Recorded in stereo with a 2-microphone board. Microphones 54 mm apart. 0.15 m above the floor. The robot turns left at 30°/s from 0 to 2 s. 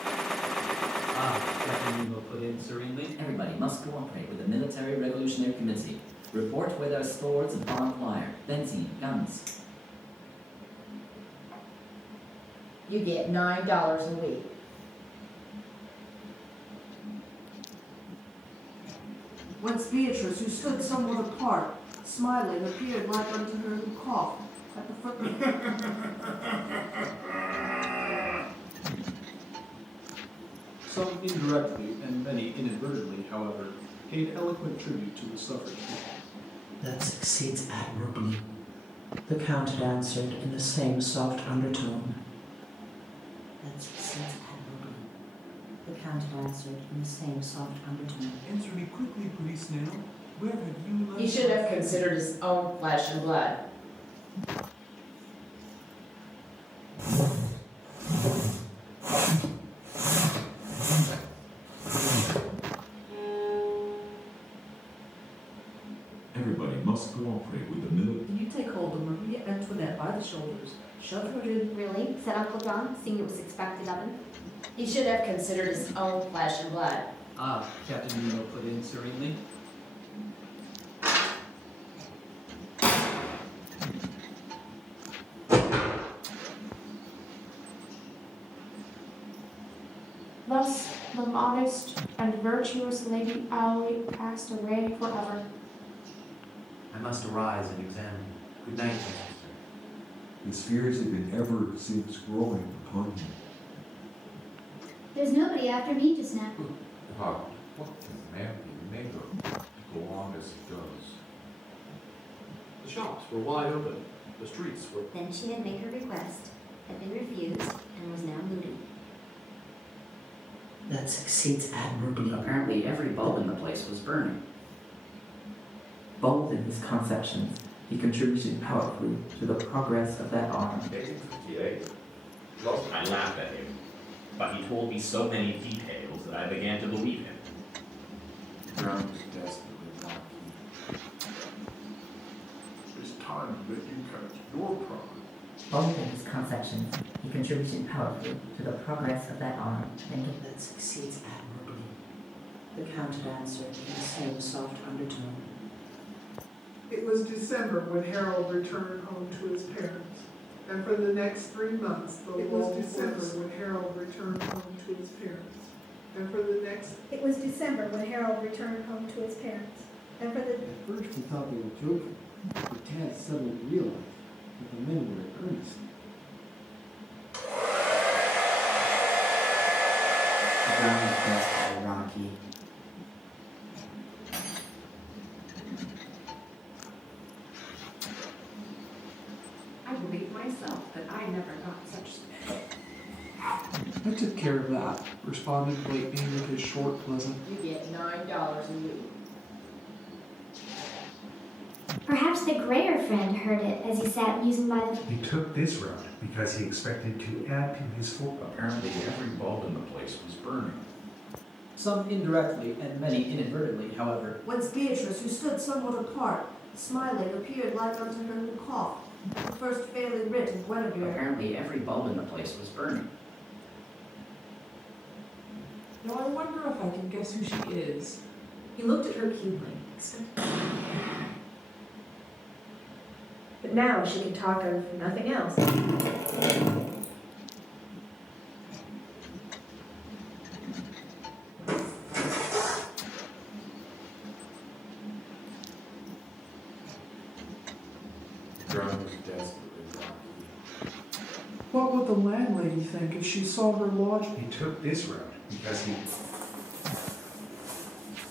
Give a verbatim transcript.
Ah, Captain Nemo put in serenely. Everybody must cooperate with the Military Revolutionary Committee. Report where there are swords and barbed wire, benzene, guns. You get nine dollars a week. Once Beatrice, who stood somewhat apart, smiling, appeared like unto her who coughed at the foot. Some indirectly, and many inadvertently, however, paid eloquent tribute to the suffrage movement. That succeeds admirably, the Count had answered in the same soft undertone. That succeeds admirably, the Count had answered in the same soft undertone. Answer me quickly, pretty snail. Where have you left? He should have considered his own flesh and blood. Everybody must cooperate with the military. You take hold of Maria Antoinette by the shoulders, shove her in. Really? Said Uncle John, seeing it was expected of him. He should have considered his own flesh and blood. Ah, Captain Nemo put in serenely. Thus, the modest and virtuous Lady Aoi passed away forever. I must arise and examine. Good night, my sister. His fears if it ever seems growing upon him. There's nobody after me just now. How? What can man be made of to go on as it does? The shops were wide open. The streets were... Then she had made her request, had been refused, and was now moody. That succeeds admirably. Apparently every bulb in the place was burning. Bold in his conceptions, he contributed powerfully to the progress of that arm. eighteen fifty-eight. I laughed at him, but he told me so many details that I began to believe him. The ground is desperately rocky. It's time that you cut your property. Bold in his conceptions, he contributed powerfully to the progress of that arm, and that succeeds admirably. The Count had answered in the same soft undertone. It was December when Harold returned home to his parents, and for the next three months, the it was December when Harold returned home to his parents, and for the next. It was December when Harold returned home to his parents, and for the. At first, we thought they were joking, but Tad suddenly realized that the men were in earnest. The ground was desperately rocky. I believe myself that I never got such. I took care of that, responded Blakeney with his short, pleasant. You get nine dollars a week. Perhaps the grayer friend heard it as he sat musing by the... He took this route because he expected to add to his folk. Apparently every bulb in the place was burning. Some indirectly, and many inadvertently, however. Whence Beatrice, who stood somewhat apart, smiling, appeared like unto her who coughed. The first failing writ of Guinevere. Apparently every bulb in the place was burning. Now I wonder if I can guess who she is. He looked at her keenly. But now she could talk of nothing else. What would the landlady think if she saw her lodge? He took this route because he...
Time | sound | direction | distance
1.1 | a man speaking | 35° left (ahead or behind) | 1.8 m
3.2 | a man speaking | 40° right (ahead or behind) | 1.5 m
9.5 | a clink | 10° left (ahead or behind) | 0.9 m
12.9 | a woman speaking | 45° left (ahead or behind) | 1.8 m
19.6 | a woman speaking | 20° right (ahead or behind) | 1.1 m
25.2 | laughter | 15° right (ahead or behind) | 1.7 m
30.9 | a man speaking | 30° right (ahead or behind) | 1.2 m
36.8 | a woman speaking | centre (ahead or behind) | 1.9 m
43.6 | a woman speaking | 20° right (ahead or behind) | 1.7 m
48.5 | a man speaking | 5° right (ahead or behind) | 1.0 m
51.2 | a woman speaking | 5° left (ahead or behind) | 1.2 m
57.0 | a whoosh | 55° right (ahead or behind) | 0.7 m
63.1 | a violin | 45° right (ahead or behind) | 1.3 m
66.3 | a man speaking | 10° left (ahead or behind) | 1.8 m
68.3 | a woman speaking | 35° right (ahead or behind) | 1.4 m
71.7 | a woman speaking | 20° left (ahead or behind) | 1.1 m
74.8 | a woman speaking | 5° left (ahead or behind) | 1.3 m
77.4 | a man speaking | 15° left (ahead or behind) | 1.3 m
81.0 | crumpling | 40° right (ahead or behind) | 1.2 m
82.8 | a gunshot | 25° left (ahead or behind) | 0.5 m
85.5 | a whoosh | 60° right (ahead or behind) | 1.9 m
90.5 | a woman speaking | 10° left (ahead or behind) | 1.0 m
96.9 | a man speaking | 25° left (ahead or behind) | 1.3 m
100.4 | a man speaking | 25° left (ahead or behind) | 1.5 m
105.2 | a woman speaking | 35° right (ahead or behind) | 2.5 m
106.6 | a man speaking | 30° left (ahead or behind) | 1.7 m
112.8 | a man speaking | 20° left (ahead or behind) | 1.4 m
115.1 | a woman speaking | 15° left (ahead or behind) | 1.3 m
120.9 | a woman speaking | 30° right (ahead or behind) | 1.7 m
122.3 | a man speaking | 45° right (ahead or behind) | 1.4 m
126.2 | a man speaking | 25° left (ahead or behind) | 1.6 m
130.9 | a man speaking | 15° right (ahead or behind) | 1.9 m
132.9 | a man speaking | 55° right (ahead or behind) | 2.5 m
138.6 | a man speaking | 5° right (ahead or behind) | 1.1 m
142.9 | a man speaking | 10° left (ahead or behind) | 1.4 m
145.7 | a man speaking | 45° left (ahead or behind) | 1.7 m
150.4 | a woman speaking | 40° right (ahead or behind) | 2 m
156.9 | a woman speaking | 25° left (ahead or behind) | 1.8 m
162.4 | a woman speaking | 20° left (ahead or behind) | 1.3 m
167.1 | a woman speaking | 5° left (ahead or behind) | 1.3 m
170.7 | a man speaking | 25° right (ahead or behind) | 1.1 m
177.3 | a hair dryer | 25° right (ahead or behind) | 1.7 m
180.7 | a man speaking | 15° left (ahead or behind) | 1.1 m
184.3 | cutlery clinking | 10° right (ahead or behind) | 1.9 m
189.8 | a woman speaking | centre (ahead or behind) | 1.6 m
192.3 | a cough | 20° left (ahead or behind) | 1.7 m
194.0 | a woman speaking | 15° right (ahead or behind) | 1.0 m
197.4 | a woman speaking | 5° left (ahead or behind) | 1.3 m
202.1 | a woman speaking | 5° left (ahead or behind) | 1.5 m
205.1 | a man speaking | 35° left (ahead or behind) | 1.8 m
208.4 | a man speaking | 25° right (ahead or behind) | 1.5 m
211.8 | a man speaking | 30° right (ahead or behind) | 1.1 m
214.5 | a woman speaking | 10° left (ahead or behind) | 1.6 m
221.0 | a man speaking | 25° right (ahead or behind) | 1.5 m
226.0 | a woman speaking | 10° left (ahead or behind) | 1.4 m
228.8 | a woman speaking | 30° left (ahead or behind) | 1.7 m
230.4 | an explosion | 35° right (ahead or behind) | 0.5 m
233.6 | a woman speaking | 25° right (ahead or behind) | 1.3 m
235.6 | dripping | 80° left | 0.5 m
241.6 | crushing | 60° right (ahead or behind) | 2.5 m
248.6 | a man speaking | 35° left (ahead or behind) | 1.3 m
251.7 | a woman speaking | 30° right (ahead or behind) | 1.4 m
254.4 | a man speaking | 55° right (ahead or behind) | 2.5 m
256.1 | footsteps | 30° right (ahead or behind) | 0.6 m